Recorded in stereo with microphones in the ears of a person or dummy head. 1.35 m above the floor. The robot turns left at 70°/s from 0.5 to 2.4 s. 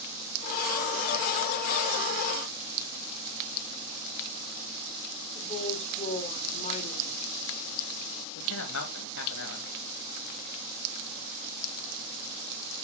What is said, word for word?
bowl's full, mighty. We cannot melt half an hour.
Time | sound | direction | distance
5.3 | a woman speaking | 40° left (ahead or behind) | 2.5 m
8.3 | a man speaking | 80° left | 3 m